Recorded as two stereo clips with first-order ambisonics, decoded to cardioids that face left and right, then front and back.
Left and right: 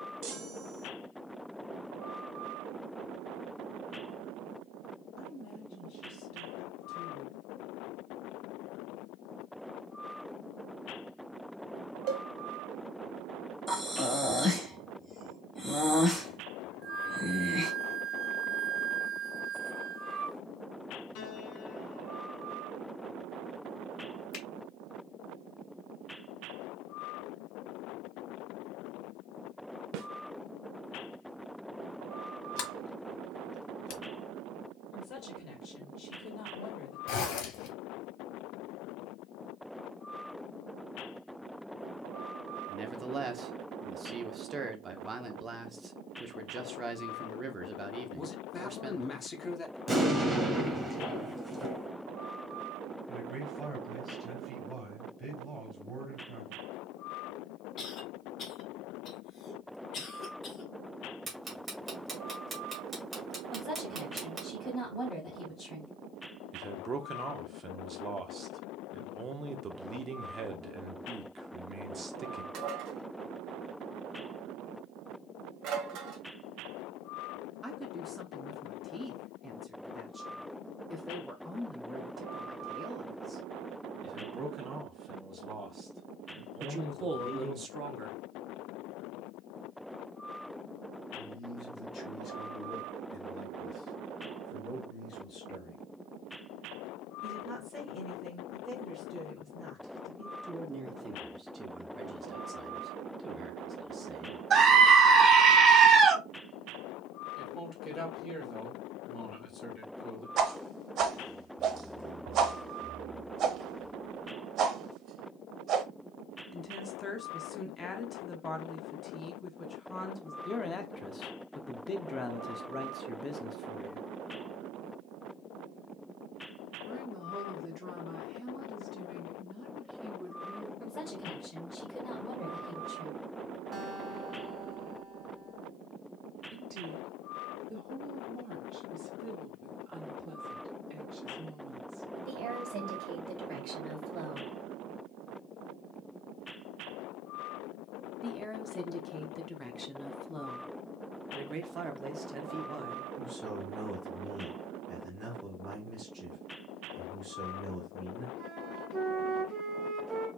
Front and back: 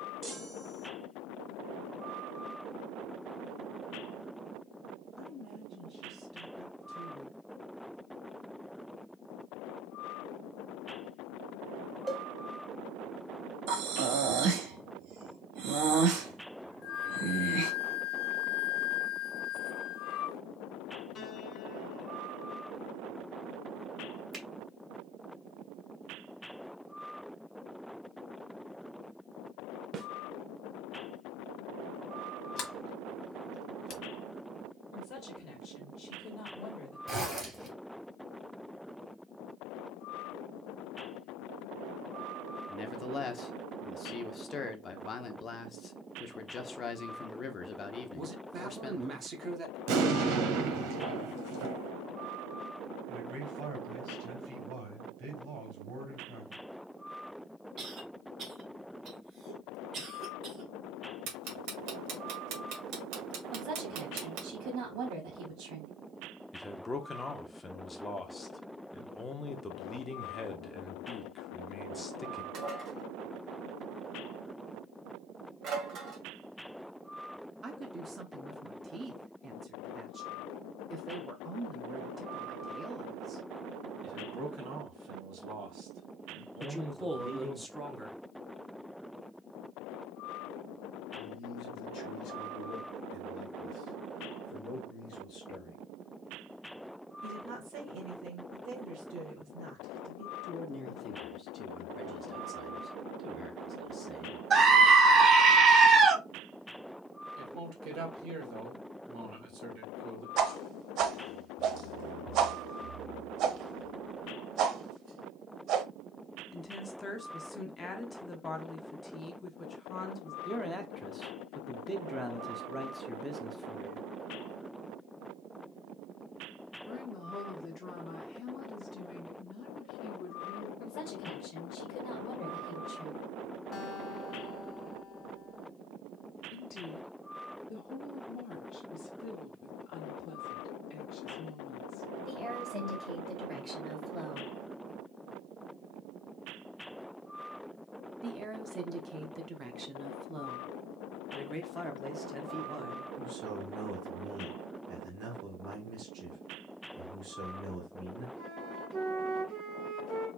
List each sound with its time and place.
0.2 s a chime: 115° right, 1.7 m
5.2 s a woman speaking: 105° left, 3 m
12.1 s a cowbell: 100° right, 0.6 m
13.7 s breathing: straight behind, 2.5 m
16.8 s a flute: 40° right, 0.5 m
21.1 s a piano: 70° left, 1.8 m
24.3 s a finger snap: 115° left, 1.3 m
29.9 s a snare drum: 120° right, 0.5 m
32.6 s a sliding door: 55° left, 1.3 m
34.9 s a woman speaking: 50° left, 2.5 m
37.1 s a zipper: 105° left, 3 m
42.7 s a man speaking: 40° right, 0.7 m
48.1 s a man speaking: 145° left, 0.9 m
49.9 s an explosion: 170° right, 1.1 m
53.1 s a man speaking: 170° right, 3 m
57.8 s a cough: 140° left, 1.7 m
61.3 s ticking: 160° right, 1.8 m
63.5 s a woman speaking: 165° left, 2 m
66.5 s a man speaking: 65° right, 0.8 m
72.5 s dishes clattering: 130° right, 1.6 m
77.6 s a woman speaking: 165° right, 0.7 m
84.0 s a man speaking: 155° right, 2.5 m
86.6 s a man speaking: 105° right, 0.9 m
91.2 s a man speaking: 30° left, 1.9 m
97.2 s a woman speaking: 165° left, 1.9 m
100.4 s a man speaking: 45° right, 0.8 m
104.5 s a scream: 130° right, 1.0 m
107.4 s a man speaking: 155° left, 2.0 m
110.4 s a whoosh: 140° right, 0.6 m
116.5 s a woman speaking: 40° left, 0.8 m
120.5 s a man speaking: 95° left, 0.6 m
126.9 s a woman speaking: 20° right, 1.2 m
130.8 s a woman speaking: 25° left, 1.9 m
133.7 s a guitar: 30° right, 1.2 m
136.5 s a woman speaking: 45° right, 1.0 m
142.2 s a woman speaking: 105° right, 2 m
148.2 s a woman speaking: 155° left, 0.7 m
151.3 s a man speaking: 90° right, 0.9 m
153.2 s a man speaking: 160° right, 1.5 m
158.4 s a flute: 140° right, 1.3 m